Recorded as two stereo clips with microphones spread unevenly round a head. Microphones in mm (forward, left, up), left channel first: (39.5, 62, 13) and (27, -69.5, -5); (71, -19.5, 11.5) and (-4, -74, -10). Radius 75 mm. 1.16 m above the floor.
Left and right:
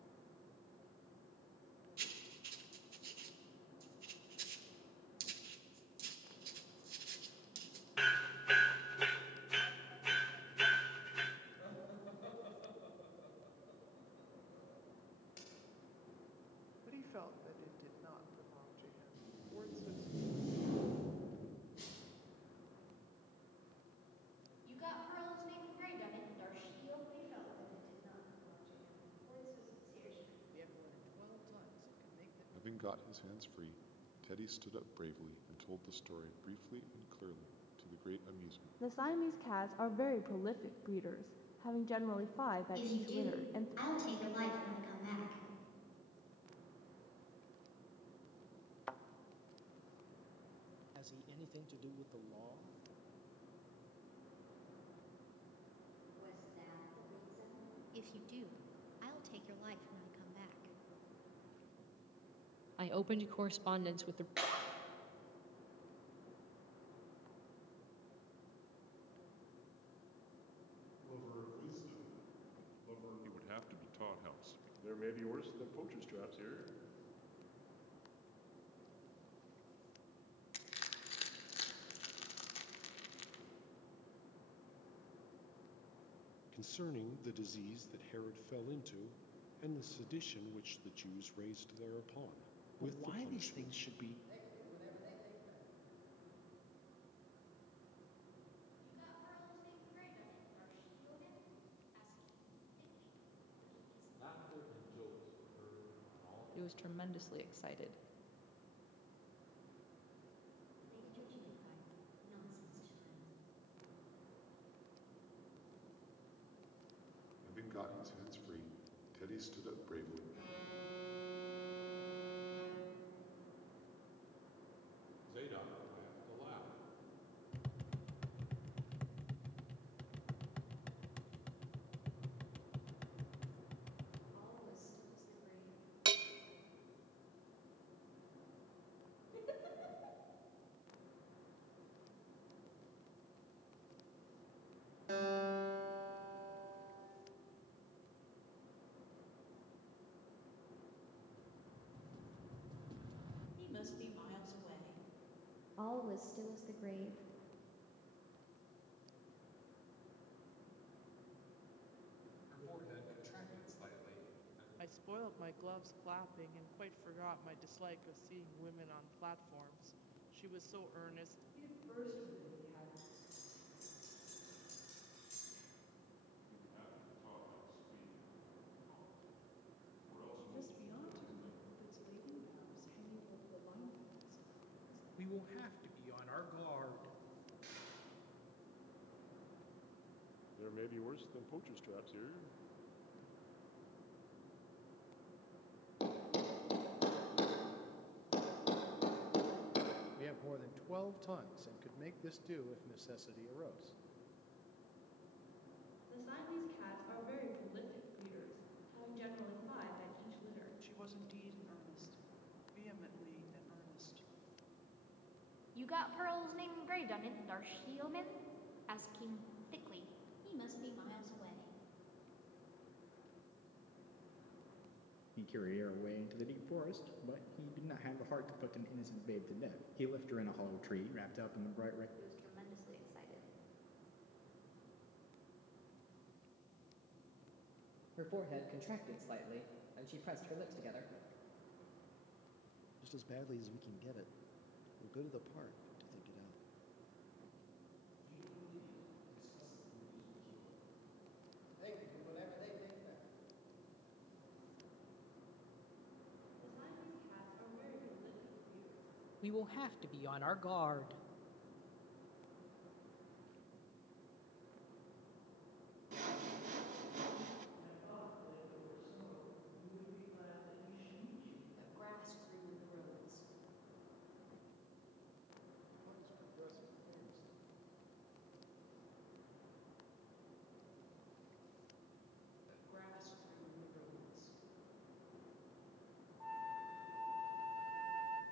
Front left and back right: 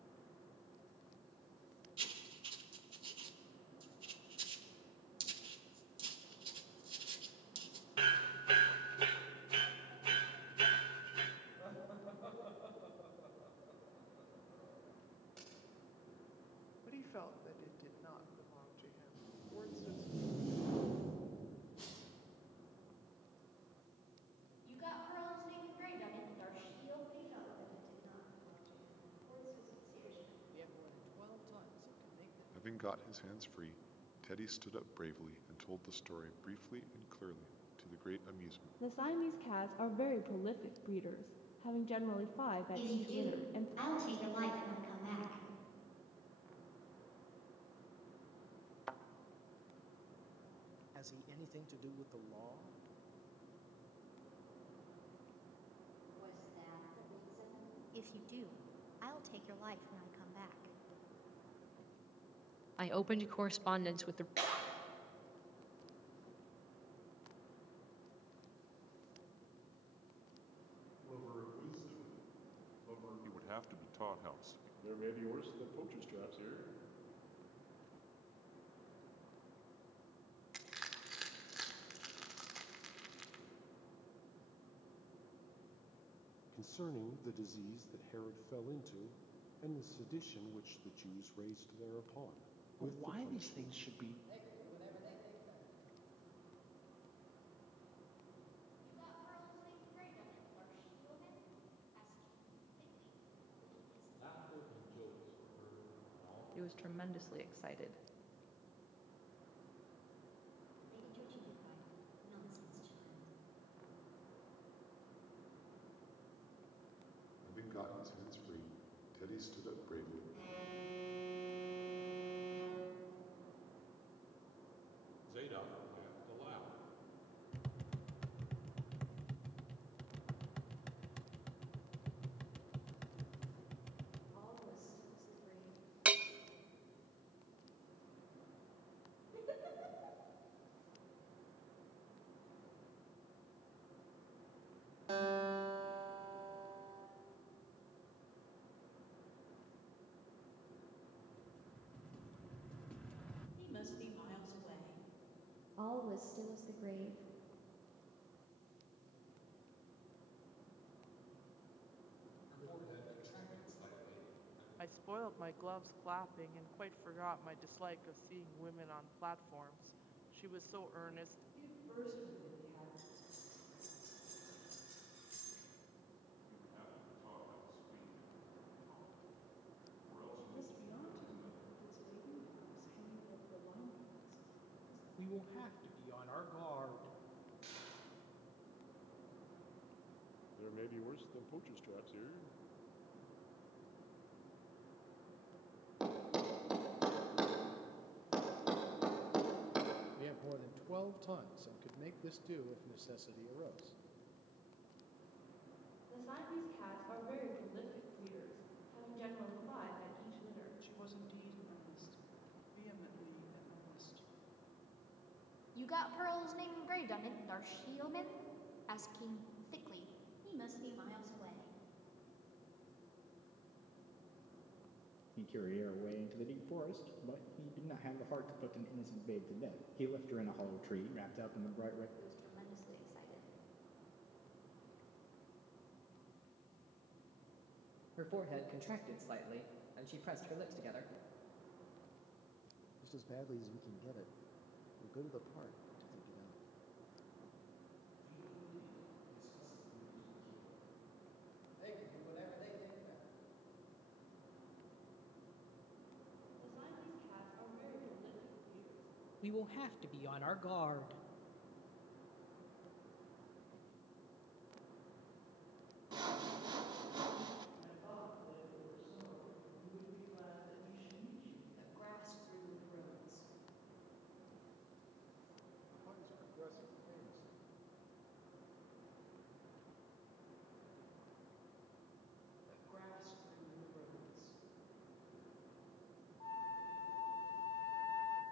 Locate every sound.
2.0 s writing: 120° right, 1.4 m
8.0 s hammering: straight behind, 0.8 m
11.6 s laughter: 110° left, 5 m
15.4 s a crack: 120° left, 4.5 m
16.9 s a woman speaking: 30° right, 1.5 m
19.1 s tape being pulled: 90° left, 9.5 m
24.6 s a woman speaking: 55° left, 5.5 m
27.1 s a woman speaking: 175° left, 9 m
30.5 s a man speaking: 135° right, 1.7 m
32.5 s a man speaking: 50° right, 0.7 m
38.8 s a woman speaking: 20° left, 0.5 m
42.7 s a woman speaking: 75° left, 6 m
48.9 s a thud: 45° left, 0.6 m
50.9 s a man speaking: 125° right, 0.8 m
56.2 s a woman speaking: 140° right, 3 m
57.9 s a woman speaking: 85° right, 1.3 m
62.8 s a woman speaking: 50° right, 0.5 m
64.4 s breaking glass: 175° left, 7.5 m
71.0 s a man speaking: 135° left, 4 m
73.2 s a man speaking: 85° right, 0.6 m
74.8 s a man speaking: 175° left, 1.6 m
80.5 s crushing: 115° left, 1.1 m
86.5 s a man speaking: 110° left, 0.6 m
92.8 s a man speaking: 130° left, 0.8 m
94.3 s a man speaking: 135° right, 6 m
98.8 s a woman speaking: 105° left, 6.5 m
104.2 s a man speaking: 30° left, 3 m
106.5 s a woman speaking: 125° left, 0.7 m
110.8 s a woman speaking: 145° right, 4 m
117.5 s a man speaking: 5° right, 3.5 m
120.3 s an alarm: 90° left, 9.5 m
125.3 s a man speaking: 155° right, 3.5 m
127.5 s tapping: 40° left, 0.5 m
134.3 s a woman speaking: 105° left, 5 m
136.1 s a bell: 95° right, 0.6 m
139.3 s a giggle: 150° left, 2.5 m
145.1 s a guitar: 135° right, 3 m
151.2 s a rattle: 40° right, 1.6 m
153.6 s a woman speaking: 45° left, 4.5 m
155.8 s a woman speaking: straight behind, 1.1 m
162.5 s a man speaking: 15° left, 7.5 m
164.8 s a woman speaking: 75° right, 0.6 m
171.6 s a woman speaking: 165° left, 7 m
173.0 s cutlery clinking: 135° left, 8 m
176.5 s a man speaking: 145° left, 8 m
180.5 s a woman speaking: 55° left, 2.5 m
185.2 s a man speaking: 100° left, 1.4 m
187.6 s a gunshot: 140° right, 5.5 m
190.5 s a man speaking: 35° left, 0.5 m
196.0 s a thud: 125° left, 2 m
200.2 s a man speaking: straight behind, 0.8 m
206.1 s a woman speaking: 105° left, 4 m
210.8 s a woman speaking: straight ahead, 2.5 m
215.8 s a woman speaking: 20° right, 2 m
220.4 s a woman speaking: 150° left, 2.5 m
225.4 s a man speaking: 85° left, 0.8 m
232.2 s a woman speaking: 5° right, 4 m
238.2 s a man speaking: 150° right, 1.1 m
243.0 s a man speaking: 105° left, 0.6 m
248.2 s a man speaking: 145° left, 8.5 m
251.8 s a man speaking: 40° left, 4.5 m
256.6 s a woman speaking: 135° right, 4 m
259.4 s a man speaking: 30° left, 0.5 m
266.1 s sawing: 105° right, 0.9 m
267.8 s a woman speaking: 120° left, 10 m
271.8 s a woman speaking: 35° left, 5 m
275.9 s a man speaking: 85° right, 1.8 m
282.7 s a woman speaking: 115° left, 5 m
286.4 s a flute: straight ahead, 3.5 m